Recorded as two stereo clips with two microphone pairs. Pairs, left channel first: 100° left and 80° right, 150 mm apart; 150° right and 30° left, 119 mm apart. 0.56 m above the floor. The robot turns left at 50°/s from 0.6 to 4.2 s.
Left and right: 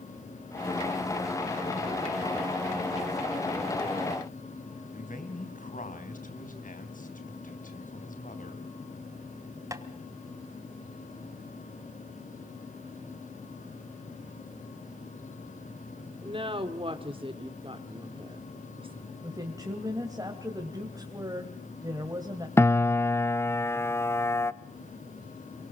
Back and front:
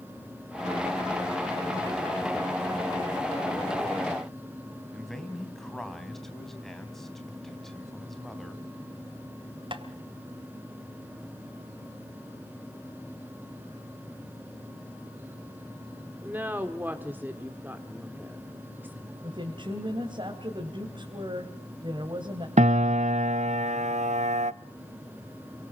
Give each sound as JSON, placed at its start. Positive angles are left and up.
{"t": 4.9, "sound": "a man speaking", "azimuth_deg": 120, "distance_m": 3.5}
{"t": 9.7, "sound": "tapping", "azimuth_deg": -15, "distance_m": 1.8}
{"t": 16.2, "sound": "a woman speaking", "azimuth_deg": -45, "distance_m": 1.6}
{"t": 19.2, "sound": "a woman speaking", "azimuth_deg": -15, "distance_m": 2.5}
{"t": 22.6, "sound": "a piano", "azimuth_deg": 25, "distance_m": 0.6}